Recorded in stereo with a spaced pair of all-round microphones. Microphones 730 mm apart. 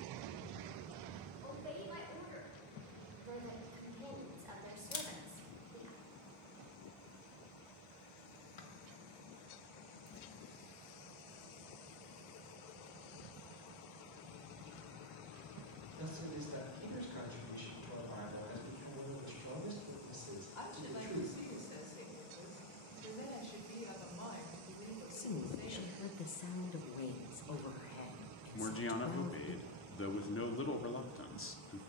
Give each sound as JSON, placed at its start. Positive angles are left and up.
{"t": 1.4, "sound": "a woman speaking", "side_deg": -80, "distance_m": 4.0}
{"t": 3.2, "sound": "a woman speaking", "side_deg": -75, "distance_m": 2.0}
{"t": 4.9, "sound": "a camera shutter", "side_deg": 85, "distance_m": 1.1}
{"t": 10.1, "sound": "tearing paper", "side_deg": -20, "distance_m": 1.0}
{"t": 16.0, "sound": "a man speaking", "side_deg": -30, "distance_m": 3.0}
{"t": 20.6, "sound": "a woman speaking", "side_deg": 70, "distance_m": 2.0}
{"t": 25.1, "sound": "a woman speaking", "side_deg": 70, "distance_m": 0.9}
{"t": 28.5, "sound": "a man speaking", "side_deg": 20, "distance_m": 0.7}